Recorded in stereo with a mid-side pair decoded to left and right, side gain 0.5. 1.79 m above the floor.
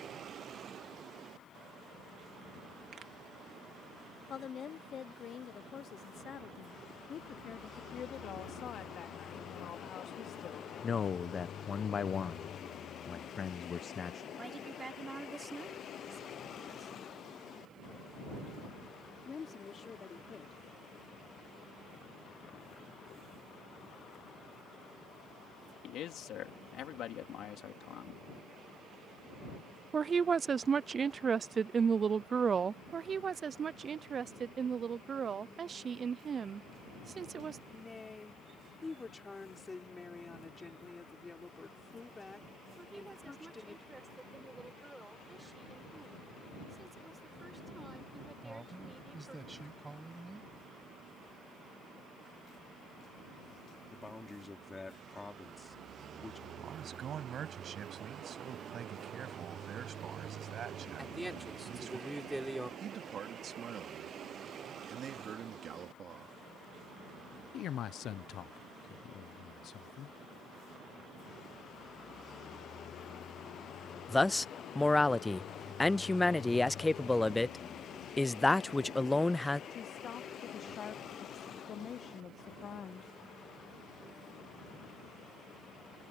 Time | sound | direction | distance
2.9 | a pop | 55° right | ?
4.3 | a woman speaking | 50° left | ?
7.9 | a woman speaking | 55° left | ?
10.8 | a man speaking | 40° left | ?
14.4 | a woman speaking | 30° right | ?
19.2 | a woman speaking | 40° left | ?
25.8 | a man speaking | 65° left | ?
29.9 | a woman speaking | 40° right | ?
32.9 | a woman speaking | 45° right | ?
37.7 | a woman speaking | 20° left | ?
42.8 | a woman speaking | 15° right | ?
48.4 | a man speaking | 20° right | ?
53.9 | a man speaking | 15° left | ?
56.6 | a man speaking | 55° right | ?
61.0 | a man speaking | 10° right | ?
62.8 | a man speaking | 55° right | ?
67.5 | a man speaking | 60° left | ?
74.1 | a man speaking | 15° left | ?
79.7 | a woman speaking | 50° left | ?